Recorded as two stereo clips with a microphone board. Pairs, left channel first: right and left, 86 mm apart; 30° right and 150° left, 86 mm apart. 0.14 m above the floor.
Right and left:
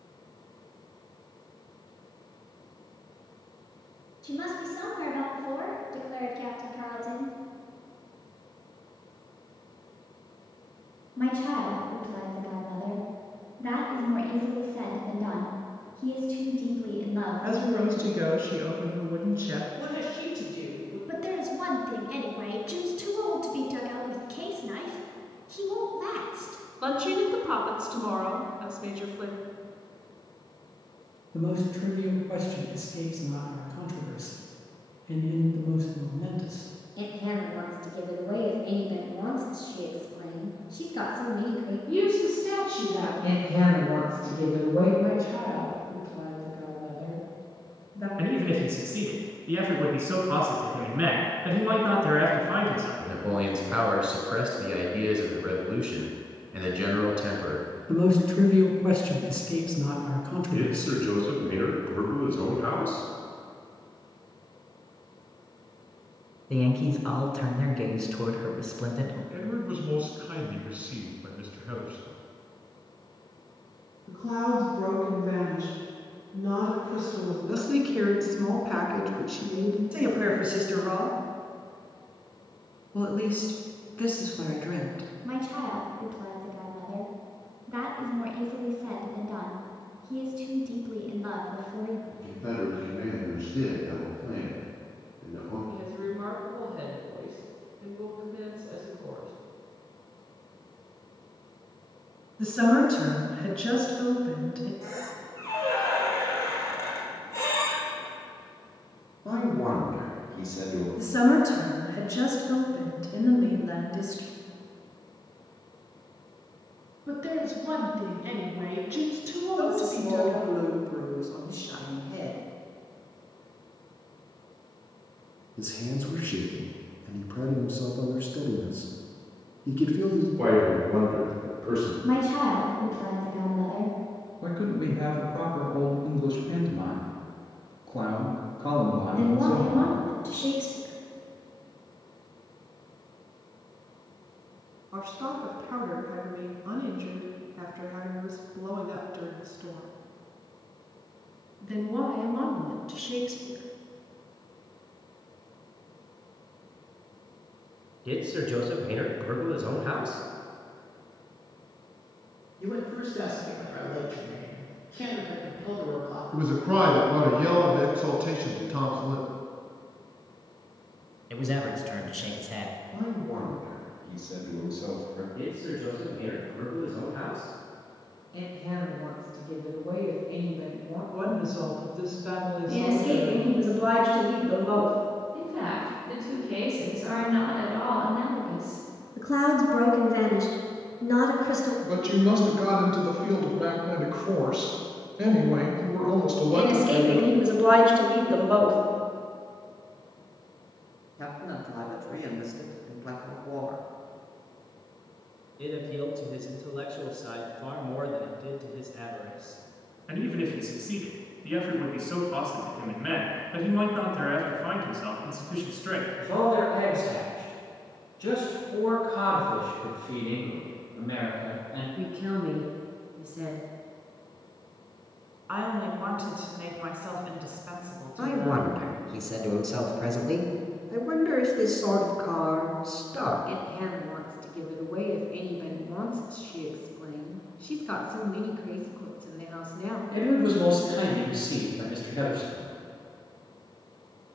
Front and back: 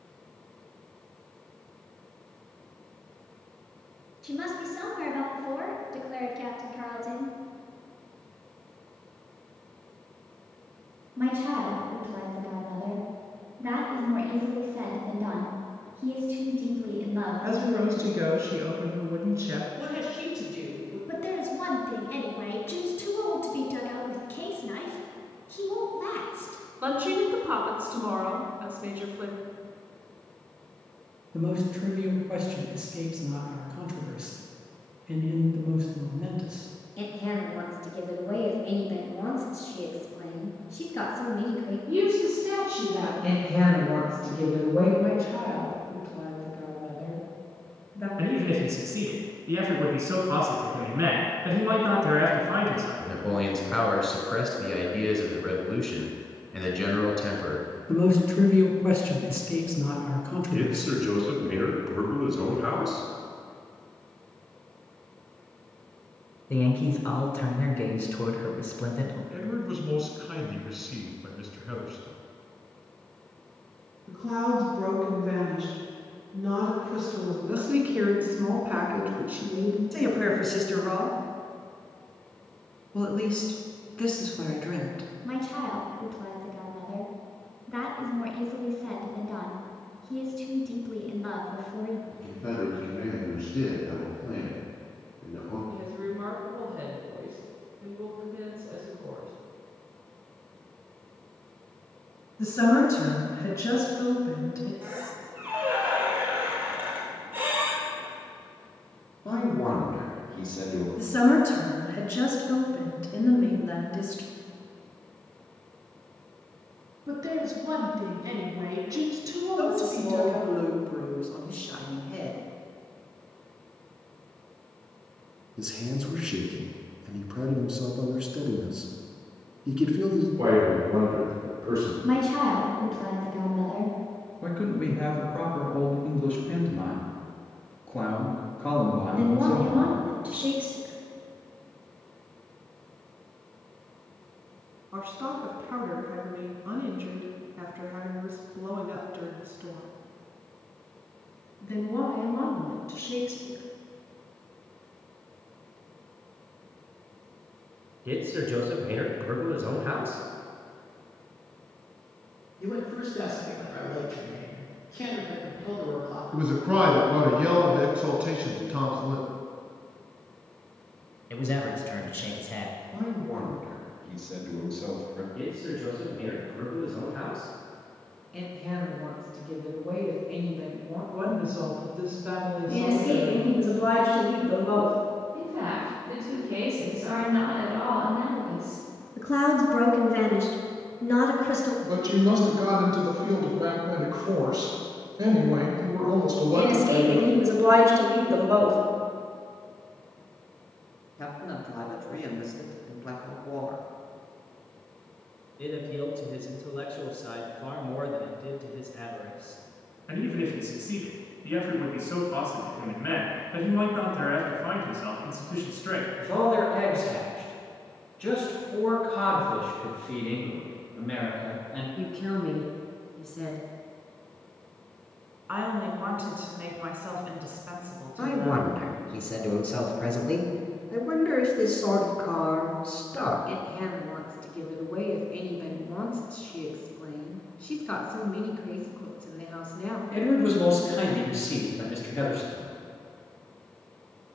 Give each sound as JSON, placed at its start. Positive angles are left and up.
{"t": 4.2, "sound": "a woman speaking", "azimuth_deg": -120, "distance_m": 2.0}
{"t": 11.2, "sound": "a woman speaking", "azimuth_deg": -150, "distance_m": 2.5}
{"t": 17.4, "sound": "a woman speaking", "azimuth_deg": 130, "distance_m": 1.6}
{"t": 19.8, "sound": "a woman speaking", "azimuth_deg": -125, "distance_m": 2.5}
{"t": 21.1, "sound": "a woman speaking", "azimuth_deg": 5, "distance_m": 1.4}
{"t": 26.8, "sound": "a woman speaking", "azimuth_deg": 145, "distance_m": 1.0}
{"t": 31.3, "sound": "a man speaking", "azimuth_deg": -130, "distance_m": 2.0}
{"t": 37.0, "sound": "a woman speaking", "azimuth_deg": -80, "distance_m": 1.9}
{"t": 41.9, "sound": "a woman speaking", "azimuth_deg": -160, "distance_m": 2.5}
{"t": 43.2, "sound": "a woman speaking", "azimuth_deg": -110, "distance_m": 2.5}
{"t": 45.0, "sound": "a woman speaking", "azimuth_deg": -75, "distance_m": 2.0}
{"t": 48.2, "sound": "a man speaking", "azimuth_deg": 135, "distance_m": 1.6}
{"t": 53.0, "sound": "a man speaking", "azimuth_deg": 40, "distance_m": 1.0}
{"t": 57.9, "sound": "a man speaking", "azimuth_deg": -35, "distance_m": 1.1}
{"t": 60.5, "sound": "a man speaking", "azimuth_deg": -120, "distance_m": 1.5}
{"t": 66.5, "sound": "a man speaking", "azimuth_deg": -20, "distance_m": 1.3}
{"t": 69.3, "sound": "a man speaking", "azimuth_deg": 70, "distance_m": 1.0}
{"t": 74.1, "sound": "a woman speaking", "azimuth_deg": -120, "distance_m": 2.5}
{"t": 77.5, "sound": "a woman speaking", "azimuth_deg": -175, "distance_m": 1.1}
{"t": 79.9, "sound": "a man speaking", "azimuth_deg": 55, "distance_m": 1.2}
{"t": 82.9, "sound": "a woman speaking", "azimuth_deg": -80, "distance_m": 1.1}
{"t": 85.2, "sound": "a woman speaking", "azimuth_deg": 40, "distance_m": 1.1}
{"t": 92.1, "sound": "a man speaking", "azimuth_deg": -60, "distance_m": 1.7}
{"t": 95.7, "sound": "a woman speaking", "azimuth_deg": 135, "distance_m": 1.2}
{"t": 102.4, "sound": "a woman speaking", "azimuth_deg": -15, "distance_m": 2.0}
{"t": 104.8, "sound": "a squeak", "azimuth_deg": -145, "distance_m": 1.5}
{"t": 109.2, "sound": "a man speaking", "azimuth_deg": -55, "distance_m": 2.5}
{"t": 111.0, "sound": "a woman speaking", "azimuth_deg": -70, "distance_m": 1.5}
{"t": 117.1, "sound": "a woman speaking", "azimuth_deg": 145, "distance_m": 1.8}
{"t": 119.6, "sound": "a woman speaking", "azimuth_deg": -80, "distance_m": 1.4}
{"t": 125.6, "sound": "a man speaking", "azimuth_deg": -130, "distance_m": 1.2}
{"t": 130.4, "sound": "a man speaking", "azimuth_deg": -175, "distance_m": 3.0}
{"t": 132.0, "sound": "a woman speaking", "azimuth_deg": -110, "distance_m": 1.5}
{"t": 134.4, "sound": "a man speaking", "azimuth_deg": -95, "distance_m": 1.8}
{"t": 139.1, "sound": "a woman speaking", "azimuth_deg": -140, "distance_m": 2.0}
{"t": 144.9, "sound": "a woman speaking", "azimuth_deg": 115, "distance_m": 1.2}
{"t": 151.6, "sound": "a woman speaking", "azimuth_deg": 0, "distance_m": 1.5}
{"t": 158.1, "sound": "a man speaking", "azimuth_deg": 145, "distance_m": 1.2}
{"t": 162.6, "sound": "a man speaking", "azimuth_deg": -45, "distance_m": 1.5}
{"t": 166.3, "sound": "a man speaking", "azimuth_deg": 110, "distance_m": 1.3}
{"t": 171.3, "sound": "a man speaking", "azimuth_deg": -5, "distance_m": 1.3}
{"t": 172.9, "sound": "a man speaking", "azimuth_deg": -115, "distance_m": 2.5}
{"t": 175.3, "sound": "a man speaking", "azimuth_deg": -95, "distance_m": 1.8}
{"t": 178.3, "sound": "a woman speaking", "azimuth_deg": -115, "distance_m": 2.5}
{"t": 181.1, "sound": "a woman speaking", "azimuth_deg": 155, "distance_m": 1.2}
{"t": 182.7, "sound": "a woman speaking", "azimuth_deg": 10, "distance_m": 1.6}
{"t": 185.3, "sound": "a woman speaking", "azimuth_deg": 170, "distance_m": 1.9}
{"t": 189.2, "sound": "a woman speaking", "azimuth_deg": -75, "distance_m": 1.4}
{"t": 191.8, "sound": "a woman speaking", "azimuth_deg": 170, "distance_m": 2.0}
{"t": 196.5, "sound": "a woman speaking", "azimuth_deg": 160, "distance_m": 1.4}
{"t": 201.2, "sound": "a man speaking", "azimuth_deg": -55, "distance_m": 1.5}
{"t": 205.6, "sound": "a man speaking", "azimuth_deg": -35, "distance_m": 1.2}
{"t": 210.1, "sound": "a man speaking", "azimuth_deg": -15, "distance_m": 1.9}
{"t": 216.2, "sound": "a man speaking", "azimuth_deg": -100, "distance_m": 1.8}
{"t": 222.0, "sound": "a woman speaking", "azimuth_deg": 45, "distance_m": 1.5}
{"t": 225.5, "sound": "a woman speaking", "azimuth_deg": 125, "distance_m": 1.1}
{"t": 228.2, "sound": "a man speaking", "azimuth_deg": -15, "distance_m": 1.1}
{"t": 233.5, "sound": "a woman speaking", "azimuth_deg": -60, "distance_m": 1.0}
{"t": 240.1, "sound": "a man speaking", "azimuth_deg": -80, "distance_m": 2.0}